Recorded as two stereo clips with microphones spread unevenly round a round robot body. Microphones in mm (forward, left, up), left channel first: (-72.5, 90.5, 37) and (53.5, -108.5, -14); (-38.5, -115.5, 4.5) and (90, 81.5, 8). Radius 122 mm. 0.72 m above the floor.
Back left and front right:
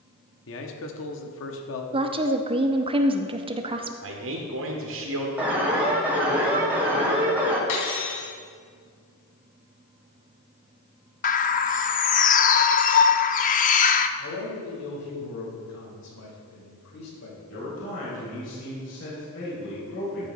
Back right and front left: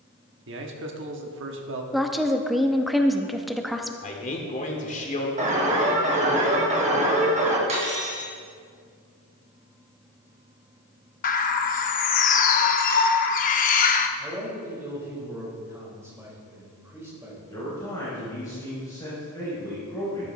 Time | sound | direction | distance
0.5 | a man speaking | 85° left | 1.3 m
1.9 | a woman speaking | 35° right | 0.8 m
4.0 | a man speaking | 70° right | 2 m
5.4 | an alarm | 10° left | 1.8 m
7.7 | cutlery clinking | 120° left | 3.5 m
11.2 | a bird | straight behind | 0.6 m
14.2 | a man speaking | 135° left | 3.5 m
17.5 | a man speaking | 160° left | 3.5 m